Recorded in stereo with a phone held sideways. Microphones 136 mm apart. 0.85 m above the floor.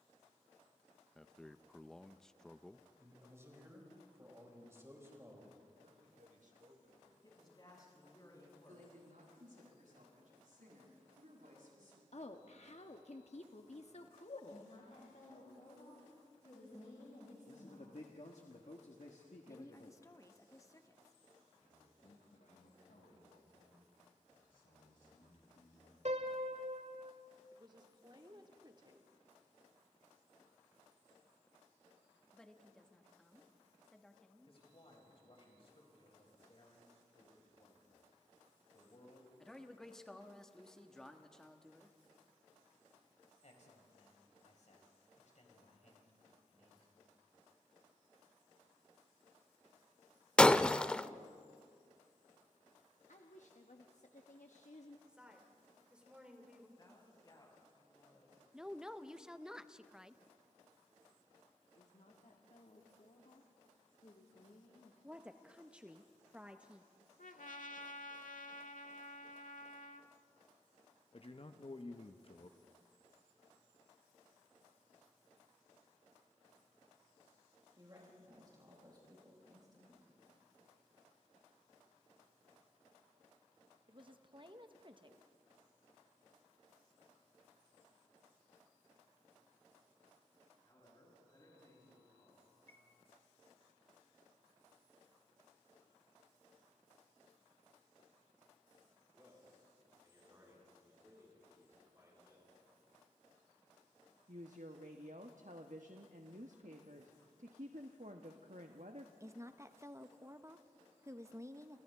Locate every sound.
1.1 s a man speaking: 5° left (ahead or behind), 0.6 m
3.0 s a man speaking: 20° right (ahead or behind), 5 m
5.8 s a man speaking: 75° right (ahead or behind), 4.5 m
7.2 s a man speaking: 30° left (ahead or behind), 6.5 m
8.7 s a woman speaking: 80° right, 8 m
12.1 s a woman speaking: 55° left (ahead or behind), 1.1 m
14.5 s a woman speaking: 60° left (ahead or behind), 5 m
17.5 s a man speaking: 60° left (ahead or behind), 1.5 m
19.5 s a woman speaking: 25° left (ahead or behind), 1.1 m
21.6 s a man speaking: 85° left, 6.5 m
26.1 s a piano: 55° right (ahead or behind), 1.3 m
27.5 s a woman speaking: 30° right (ahead or behind), 2 m
32.3 s a woman speaking: 5° left (ahead or behind), 1.5 m
34.5 s a man speaking: 45° left (ahead or behind), 5 m
39.4 s a man speaking: 5° left (ahead or behind), 1.5 m
43.4 s a man speaking: 60° left (ahead or behind), 4 m
50.4 s breaking glass: 10° left (ahead or behind), 0.5 m
53.1 s a woman speaking: 65° left (ahead or behind), 1.1 m
55.1 s a woman speaking: 5° right (ahead or behind), 2.5 m
56.8 s a woman speaking: 35° left (ahead or behind), 5.5 m
58.5 s a woman speaking: 5° right (ahead or behind), 0.7 m
61.8 s a woman speaking: 60° left (ahead or behind), 1.9 m
65.0 s a woman speaking: 10° right (ahead or behind), 0.7 m
67.2 s a trumpet: 80° left, 1.2 m
71.1 s a man speaking: 45° left (ahead or behind), 0.8 m
77.8 s a woman speaking: 30° right (ahead or behind), 5 m
83.9 s a woman speaking: 40° right (ahead or behind), 1.0 m
90.6 s a man speaking: 30° left (ahead or behind), 9.5 m
92.7 s a chime: 20° left (ahead or behind), 1.9 m
99.1 s a man speaking: 25° right (ahead or behind), 8.5 m
104.3 s a woman speaking: 70° right (ahead or behind), 1.1 m
109.2 s a woman speaking: 20° right (ahead or behind), 0.7 m